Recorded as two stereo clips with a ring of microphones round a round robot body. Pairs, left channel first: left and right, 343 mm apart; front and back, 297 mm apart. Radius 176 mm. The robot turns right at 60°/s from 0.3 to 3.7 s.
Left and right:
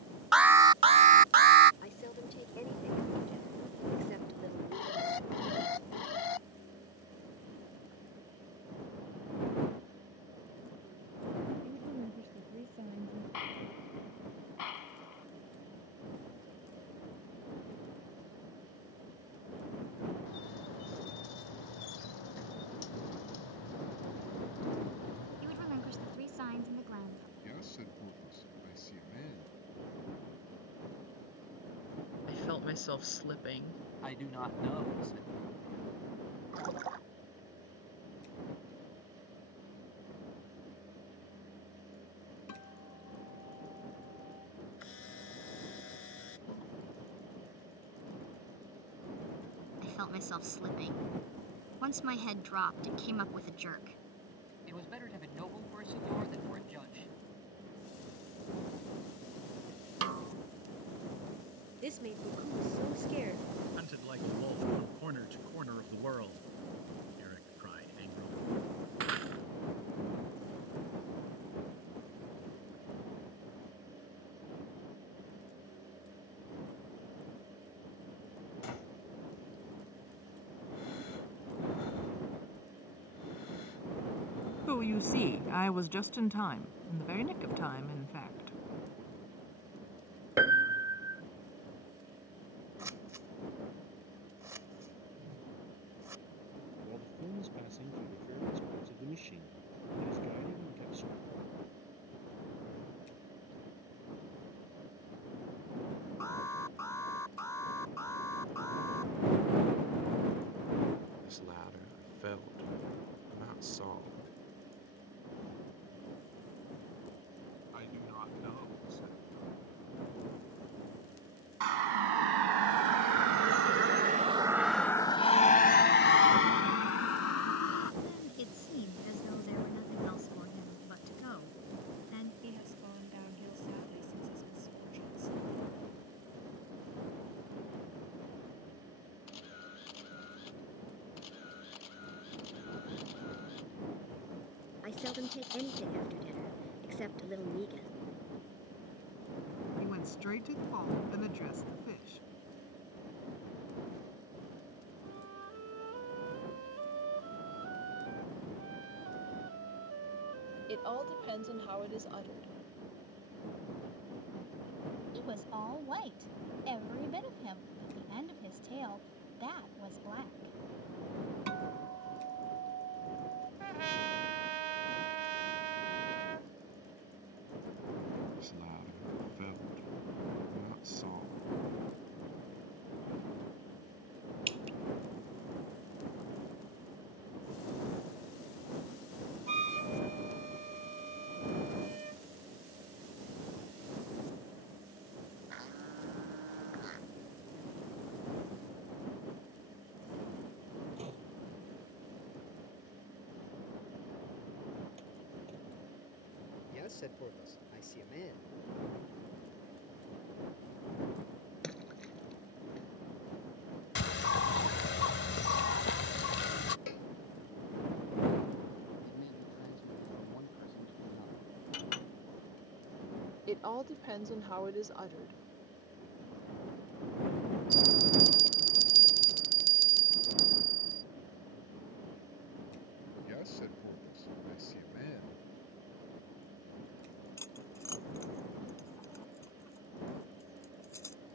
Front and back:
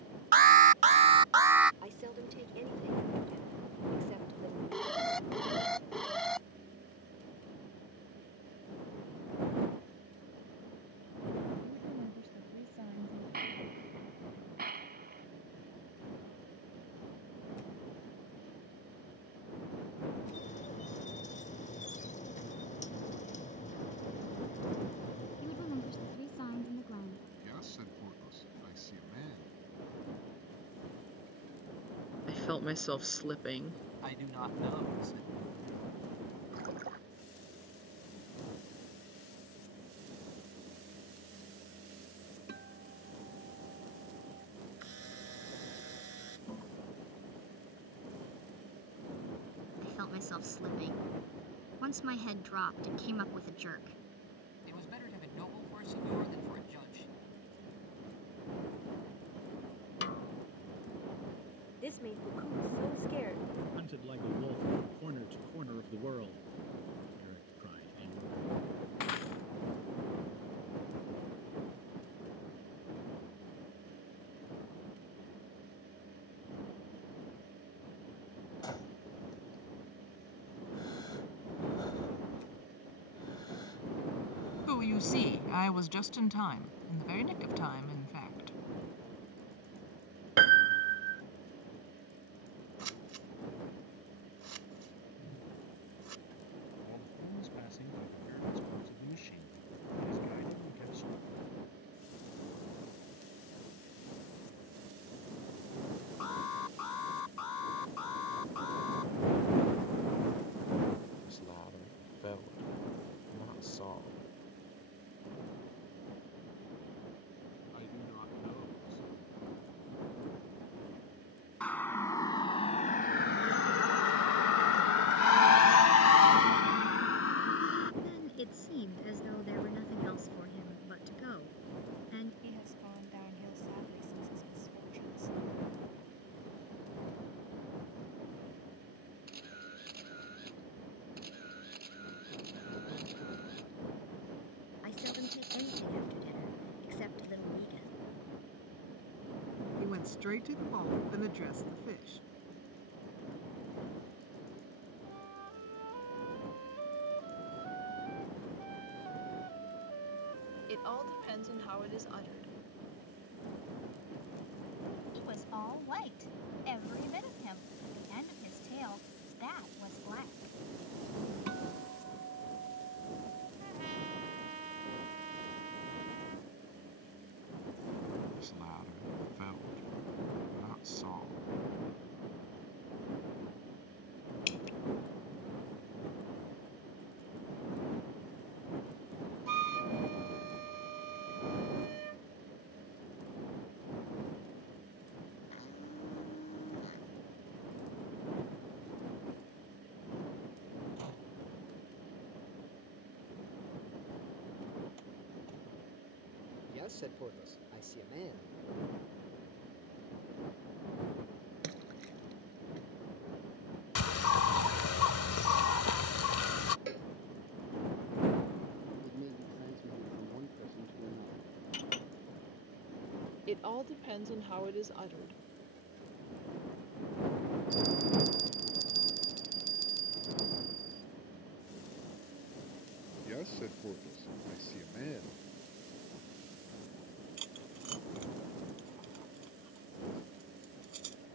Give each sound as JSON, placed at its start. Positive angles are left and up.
{"t": 0.3, "sound": "an alarm", "azimuth_deg": 180}
{"t": 1.8, "sound": "a woman speaking", "azimuth_deg": 120}
{"t": 4.7, "sound": "an alarm", "azimuth_deg": 90}
{"t": 11.6, "sound": "a woman speaking", "azimuth_deg": -160}
{"t": 13.3, "sound": "a gunshot", "azimuth_deg": 120}
{"t": 20.3, "sound": "a squeak", "azimuth_deg": 65}
{"t": 25.4, "sound": "a woman speaking", "azimuth_deg": -75}
{"t": 27.4, "sound": "a man speaking", "azimuth_deg": 155}
{"t": 32.3, "sound": "a woman speaking", "azimuth_deg": 90}
{"t": 34.0, "sound": "a man speaking", "azimuth_deg": 175}
{"t": 36.5, "sound": "a splash", "azimuth_deg": -115}
{"t": 42.5, "sound": "a guitar", "azimuth_deg": 125}
{"t": 44.8, "sound": "a camera shutter", "azimuth_deg": 140}
{"t": 46.5, "sound": "a toilet flushing", "azimuth_deg": 80}
{"t": 49.8, "sound": "a woman speaking", "azimuth_deg": -130}
{"t": 54.7, "sound": "a man speaking", "azimuth_deg": -5}
{"t": 60.0, "sound": "a snare drum", "azimuth_deg": -50}
{"t": 61.8, "sound": "a woman speaking", "azimuth_deg": -75}
{"t": 63.8, "sound": "a man speaking", "azimuth_deg": -105}
{"t": 69.0, "sound": "breaking glass", "azimuth_deg": -35}
{"t": 78.6, "sound": "breathing", "azimuth_deg": 75}
{"t": 84.7, "sound": "a woman speaking", "azimuth_deg": 5}
{"t": 90.4, "sound": "a piano", "azimuth_deg": -170}
{"t": 92.8, "sound": "scissors", "azimuth_deg": -170}
{"t": 95.2, "sound": "a whoosh", "azimuth_deg": -60}
{"t": 96.8, "sound": "a man speaking", "azimuth_deg": -20}
{"t": 106.2, "sound": "an alarm", "azimuth_deg": 10}
{"t": 111.2, "sound": "a man speaking", "azimuth_deg": -65}
{"t": 117.7, "sound": "a man speaking", "azimuth_deg": -75}
{"t": 121.6, "sound": "a siren", "azimuth_deg": -85}
{"t": 128.0, "sound": "a woman speaking", "azimuth_deg": 50}
{"t": 132.4, "sound": "a woman speaking", "azimuth_deg": -140}
{"t": 139.3, "sound": "a camera shutter", "azimuth_deg": 120}
{"t": 144.8, "sound": "a woman speaking", "azimuth_deg": 0}
{"t": 149.8, "sound": "a woman speaking", "azimuth_deg": 135}
{"t": 155.1, "sound": "a flute", "azimuth_deg": -145}
{"t": 160.7, "sound": "a woman speaking", "azimuth_deg": -160}
{"t": 165.1, "sound": "a woman speaking", "azimuth_deg": -15}
{"t": 171.5, "sound": "a guitar", "azimuth_deg": -130}
{"t": 173.6, "sound": "a trumpet", "azimuth_deg": -110}
{"t": 178.3, "sound": "a man speaking", "azimuth_deg": -155}
{"t": 184.5, "sound": "dripping", "azimuth_deg": -15}
{"t": 189.5, "sound": "a flute", "azimuth_deg": -160}
{"t": 195.5, "sound": "a blender", "azimuth_deg": -75}
{"t": 201.0, "sound": "a door slam", "azimuth_deg": -160}
{"t": 206.7, "sound": "a man speaking", "azimuth_deg": 130}
{"t": 211.6, "sound": "a splash", "azimuth_deg": 180}
{"t": 213.9, "sound": "a bird", "azimuth_deg": 35}
{"t": 216.9, "sound": "a cowbell", "azimuth_deg": 130}
{"t": 219.0, "sound": "a man speaking", "azimuth_deg": 115}
{"t": 221.7, "sound": "a clink", "azimuth_deg": 60}
{"t": 223.5, "sound": "a woman speaking", "azimuth_deg": -155}
{"t": 227.7, "sound": "a bell", "azimuth_deg": -120}
{"t": 233.2, "sound": "a man speaking", "azimuth_deg": 85}
{"t": 237.4, "sound": "cutlery clinking", "azimuth_deg": 170}